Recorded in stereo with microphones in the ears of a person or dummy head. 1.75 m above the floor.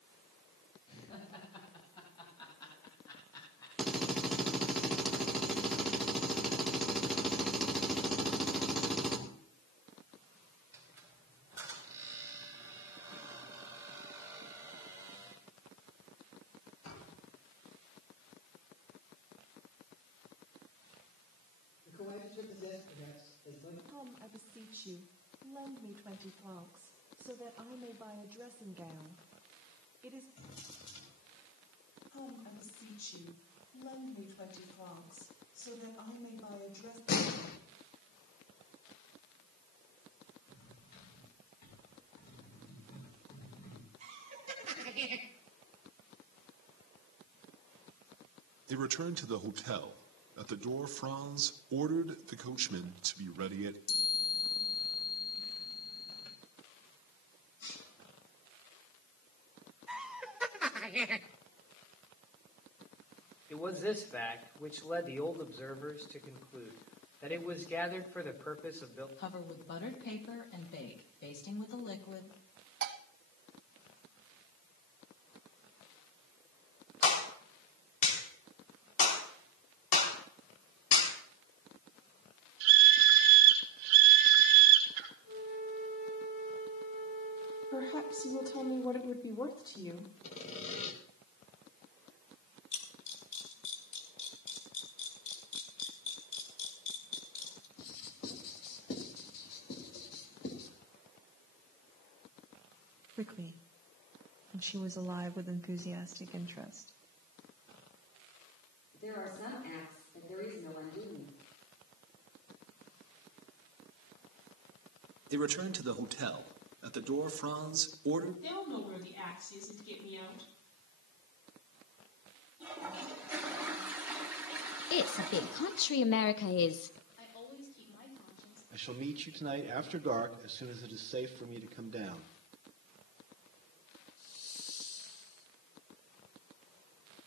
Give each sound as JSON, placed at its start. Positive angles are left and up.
{"t": 0.9, "sound": "laughter", "side_deg": 30, "distance_m": 7.0}
{"t": 3.8, "sound": "a drill", "side_deg": 0, "distance_m": 3.0}
{"t": 10.7, "sound": "a squeak", "side_deg": -15, "distance_m": 4.5}
{"t": 16.9, "sound": "a thud", "side_deg": 80, "distance_m": 10.0}
{"t": 21.9, "sound": "a man speaking", "side_deg": 50, "distance_m": 4.5}
{"t": 23.9, "sound": "a woman speaking", "side_deg": -10, "distance_m": 1.1}
{"t": 30.4, "sound": "a drawer", "side_deg": 40, "distance_m": 5.0}
{"t": 32.1, "sound": "a woman speaking", "side_deg": 65, "distance_m": 7.5}
{"t": 37.1, "sound": "an explosion", "side_deg": 55, "distance_m": 1.1}
{"t": 40.5, "sound": "cutlery clinking", "side_deg": 55, "distance_m": 6.5}
{"t": 44.0, "sound": "laughter", "side_deg": -40, "distance_m": 2.5}
{"t": 48.7, "sound": "a man speaking", "side_deg": -80, "distance_m": 0.6}
{"t": 53.9, "sound": "a chime", "side_deg": 50, "distance_m": 2.0}
{"t": 57.6, "sound": "dishes clattering", "side_deg": 65, "distance_m": 9.5}
{"t": 59.9, "sound": "laughter", "side_deg": -5, "distance_m": 0.7}
{"t": 63.5, "sound": "a man speaking", "side_deg": 10, "distance_m": 1.5}
{"t": 69.2, "sound": "a woman speaking", "side_deg": 60, "distance_m": 2.0}
{"t": 72.8, "sound": "dishes clattering", "side_deg": -60, "distance_m": 2.0}
{"t": 77.0, "sound": "a clap", "side_deg": 40, "distance_m": 3.5}
{"t": 82.6, "sound": "a scream", "side_deg": -70, "distance_m": 3.0}
{"t": 85.2, "sound": "a flute", "side_deg": 65, "distance_m": 3.5}
{"t": 87.7, "sound": "a woman speaking", "side_deg": 25, "distance_m": 1.7}
{"t": 90.2, "sound": "sawing", "side_deg": 40, "distance_m": 2.0}
{"t": 92.7, "sound": "a camera shutter", "side_deg": 40, "distance_m": 5.0}
{"t": 97.8, "sound": "writing", "side_deg": 55, "distance_m": 3.0}
{"t": 103.2, "sound": "a woman speaking", "side_deg": -10, "distance_m": 0.7}
{"t": 108.9, "sound": "a woman speaking", "side_deg": 55, "distance_m": 4.5}
{"t": 115.3, "sound": "a man speaking", "side_deg": -80, "distance_m": 1.1}
{"t": 118.4, "sound": "a woman speaking", "side_deg": 75, "distance_m": 9.5}
{"t": 122.6, "sound": "a toilet flushing", "side_deg": -10, "distance_m": 1.3}
{"t": 124.9, "sound": "a woman speaking", "side_deg": 65, "distance_m": 0.6}
{"t": 127.2, "sound": "a woman speaking", "side_deg": 65, "distance_m": 5.5}
{"t": 128.7, "sound": "a man speaking", "side_deg": -35, "distance_m": 1.1}
{"t": 134.2, "sound": "a hiss", "side_deg": 40, "distance_m": 3.0}